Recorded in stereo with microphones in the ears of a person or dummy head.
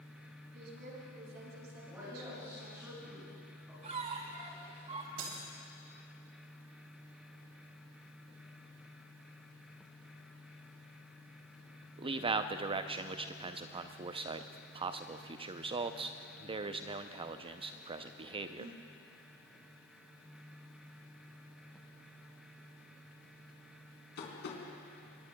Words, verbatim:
Leave out the direction which depends upon foresight, possible future results. There is no intelligence in present behavior.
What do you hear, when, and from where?
0.5 s a woman speaking: 45° right (ahead or behind), 5.5 m
1.9 s a man speaking: 10° right (ahead or behind), 6.5 m
3.8 s a squeak: 30° right (ahead or behind), 1.3 m
5.2 s breaking glass: 45° right (ahead or behind), 3 m
12.0 s a man speaking: 25° right (ahead or behind), 0.5 m
18.6 s breathing: 60° right (ahead or behind), 0.9 m
24.2 s tapping: 60° left (ahead or behind), 3.5 m